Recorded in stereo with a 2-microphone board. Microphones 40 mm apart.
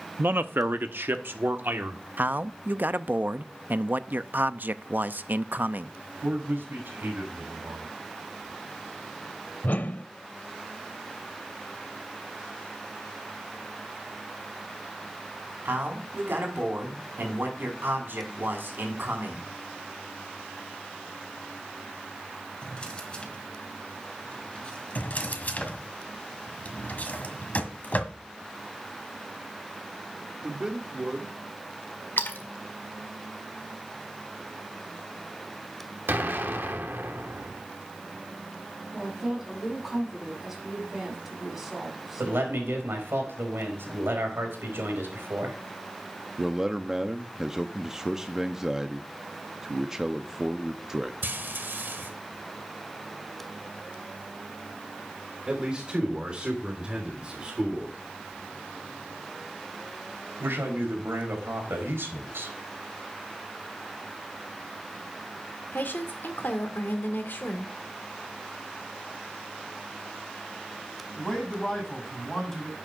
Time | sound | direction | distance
0.2 | a man speaking | 55° right (ahead or behind) | 0.6 m
2.2 | a man speaking | 50° right (ahead or behind) | 0.5 m
6.2 | a man speaking | 65° right (ahead or behind) | 5.5 m
9.6 | a whoosh | 45° left (ahead or behind) | 0.7 m
15.7 | a man speaking | 60° right (ahead or behind) | 5 m
22.6 | a drawer | 25° left (ahead or behind) | 3 m
24.9 | a drawer | 45° left (ahead or behind) | 1.6 m
30.4 | a man speaking | 15° right (ahead or behind) | 2 m
32.2 | a splash | 60° left (ahead or behind) | 1.8 m
36.1 | an explosion | 65° right (ahead or behind) | 1.5 m
38.9 | a woman speaking | 10° right (ahead or behind) | 7 m
42.2 | a man speaking | 80° right | 4.5 m
46.4 | a man speaking | 15° right (ahead or behind) | 0.7 m
51.2 | frying | 65° right (ahead or behind) | 1.5 m
55.5 | a man speaking | 20° right (ahead or behind) | 3 m
60.4 | a man speaking | 80° right | 3.5 m
65.7 | a woman speaking | 65° left (ahead or behind) | 1.8 m
71.2 | a man speaking | 10° left (ahead or behind) | 7 m